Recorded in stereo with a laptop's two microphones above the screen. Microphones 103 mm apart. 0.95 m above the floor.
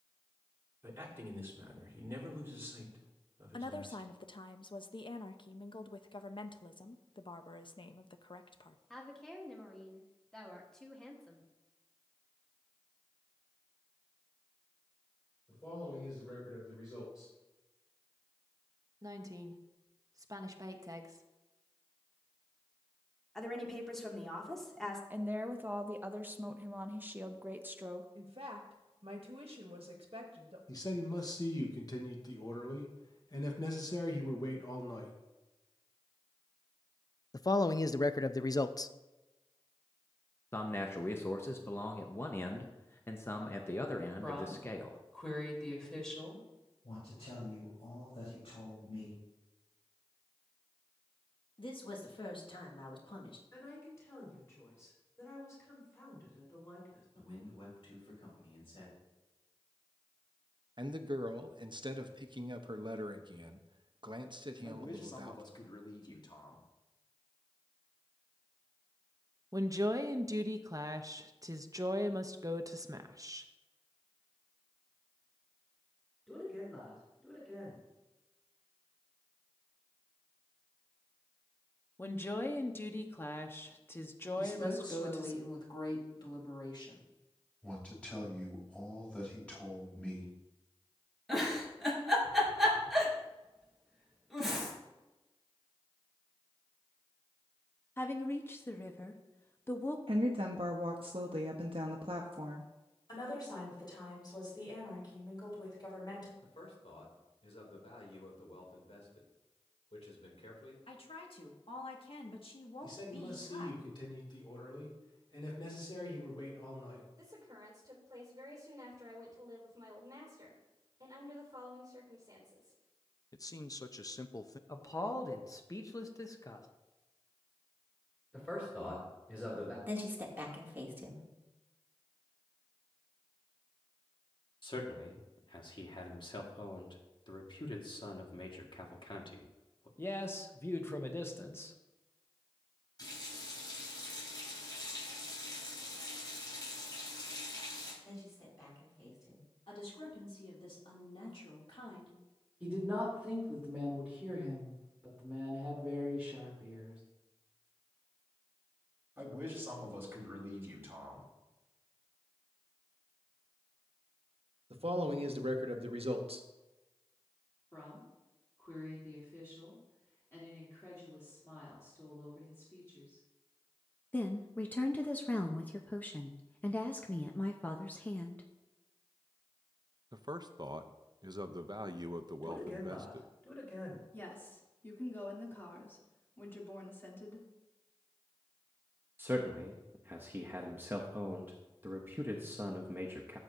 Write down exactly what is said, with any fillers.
By acting in this manner, he never loses sight of his Another master. sign of the times was the anarchy mingled with governmentalism, the barbarous name of the correct part. Have a care, Nimorine. Thou art too handsome. The following is the record of the results. nineteen. Spanish baked eggs. Are there any papers from the office? Asked, and therewithal the other smote him on his shield great stroke. In fact, my tuition was expected. He said he must see you, continued the orderly, and if necessary he would wait all night. The following is the record of the results. Some natural resources belong at one end, and some at the other end Rob, of the scale. Queried the official. Want to tell you all that he told me. This was the first time I was punished. And I can tell you, Joyce, that I was confounded at the likeness. The wind wept too for company and said. And the girl, instead of picking up her letter again, glanced at him. I wish some of us could relieve you, Tom. When joy and duty clash, 'tis joy must go to smash. Do it again, lad. Do it again. When joy and duty clash, 'tis joy he must go to smash. With great deliberation. Want to tell you all that he told me. Having reached the river, the wolf... Henry Dunbar walked slowly up and down the platform. Another sign of the times was the anarchy mingled with governmental. The first thought is of the value of the wealth invested, which has been carefully... I try to, all I can, but she won't be... He said he must see you, continued the orderly, and if necessary he would wait all night. This occurrence took place very soon after I went to live with my old master, and under the following circumstances. It seems such a simple thing. Appalled in speechless disgust. The first thought is of the back. Then she stepped back and faced him. Certainly, as he had himself owned, the reputed son of Major Cavalcanti. Yes, viewed from a distance. Then she stepped back and faced him. A discrepancy of this unnatural kind. He did not think that the man would hear him, but the man had very sharp ears. I wish some of us could relieve you, Tom. The following is the record of the results. From? Queried the official, and an incredulous smile stole over his features. Then return to this realm with your potion, and ask me at my father's hand. The first thought is of the value of the wealth again, invested. Lad. Do it again. Yes, you can go in the cars. Winterbourne assented. Certainly, as he had himself owned, the reputed son of Major Cap...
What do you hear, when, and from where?
0.8 s a man speaking: 25° right (ahead or behind), 4 m
3.5 s a woman speaking: 50° left (ahead or behind), 0.6 m
8.9 s a woman speaking: 5° left (ahead or behind), 1.3 m
15.5 s a man speaking: 30° left (ahead or behind), 5 m
19.0 s a woman speaking: 35° right (ahead or behind), 1.1 m
23.4 s a woman speaking: 5° left (ahead or behind), 2 m
25.1 s a woman speaking: 20° right (ahead or behind), 0.9 m
28.1 s a woman speaking: 65° right (ahead or behind), 1.1 m
30.7 s a man speaking: 40° left (ahead or behind), 1.1 m
37.3 s a man speaking: 40° left (ahead or behind), 0.5 m
40.5 s a man speaking: 25° left (ahead or behind), 0.6 m
44.2 s a woman speaking: 5° left (ahead or behind), 3.5 m
46.8 s a man speaking: 70° left (ahead or behind), 4 m
51.6 s a woman speaking: 55° left (ahead or behind), 1.7 m
53.5 s a woman speaking: 30° left (ahead or behind), 4.5 m
57.1 s a man speaking: 60° left (ahead or behind), 5 m
60.8 s a man speaking: 50° right (ahead or behind), 0.8 m
64.6 s a man speaking: 45° left (ahead or behind), 1.5 m
69.5 s a woman speaking: 35° right (ahead or behind), 0.8 m
76.3 s a man speaking: 5° left (ahead or behind), 3 m
82.0 s a woman speaking: 25° left (ahead or behind), 1.1 m
84.4 s a woman speaking: 45° left (ahead or behind), 2 m
87.6 s a man speaking: 10° left (ahead or behind), 2.5 m
91.3 s a giggle: centre (ahead or behind), 4 m
98.0 s a woman speaking: 25° left (ahead or behind), 1.0 m
100.1 s a woman speaking: 60° right (ahead or behind), 0.8 m
103.1 s a woman speaking: 45° left (ahead or behind), 4 m
106.4 s a man speaking: 85° left, 3 m
110.9 s a woman speaking: 65° left (ahead or behind), 1.7 m
112.8 s a man speaking: 50° left (ahead or behind), 3 m
117.2 s a woman speaking: 35° right (ahead or behind), 3 m
123.3 s a man speaking: 35° left (ahead or behind), 0.7 m
124.7 s a man speaking: 35° left (ahead or behind), 0.8 m
128.3 s a man speaking: 15° left (ahead or behind), 2.5 m
129.9 s a woman speaking: 20° right (ahead or behind), 2.5 m
134.6 s a man speaking: 50° left (ahead or behind), 1.7 m
140.0 s a man speaking: 25° left (ahead or behind), 0.8 m
143.0 s a running tap: 45° left (ahead or behind), 3.5 m
148.0 s a woman speaking: 35° left (ahead or behind), 5 m
149.7 s a woman speaking: 65° left (ahead or behind), 2.5 m
152.6 s a woman speaking: 10° right (ahead or behind), 3.5 m
159.2 s a man speaking: 20° right (ahead or behind), 4 m
164.7 s a man speaking: 70° right (ahead or behind), 1.1 m
167.7 s a woman speaking: 25° left (ahead or behind), 2.5 m
174.1 s a woman speaking: 15° left (ahead or behind), 0.7 m
180.1 s a man speaking: 45° right (ahead or behind), 0.6 m
182.4 s a man speaking: 20° left (ahead or behind), 3.5 m
184.1 s a woman speaking: 20° left (ahead or behind), 3 m
189.2 s a man speaking: 20° right (ahead or behind), 0.7 m